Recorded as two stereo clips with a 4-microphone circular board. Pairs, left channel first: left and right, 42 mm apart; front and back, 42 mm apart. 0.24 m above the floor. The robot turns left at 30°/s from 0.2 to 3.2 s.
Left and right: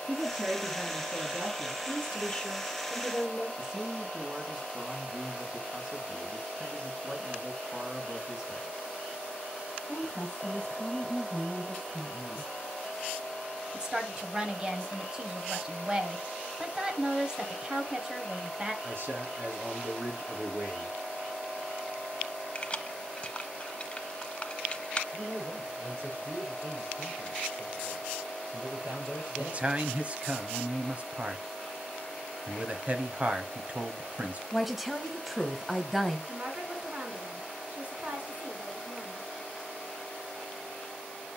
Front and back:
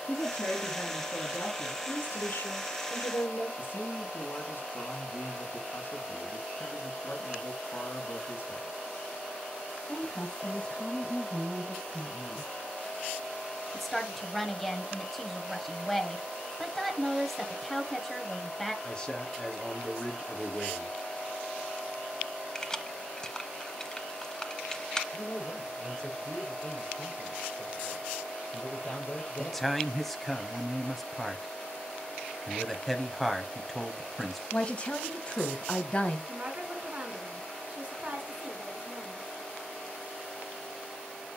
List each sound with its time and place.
0.1 s a woman speaking: 30° right, 2.5 m; by 1.8 s 80° right, 2.5 m
1.9 s a woman speaking: 25° left, 5 m; by 3.5 s 15° right, 5 m
3.6 s a man speaking: 15° right, 2 m
9.9 s a woman speaking: 70° right, 5.5 m
13.7 s a woman speaking: 85° right, 1.2 m
18.8 s a man speaking: 75° right, 3 m
22.6 s keys jangling: 60° left, 0.7 m
25.1 s a man speaking: 70° right, 5 m
29.4 s a man speaking: 85° right, 1.1 m
34.5 s a woman speaking: 5° right, 1.0 m
36.3 s a woman speaking: 135° right, 2.5 m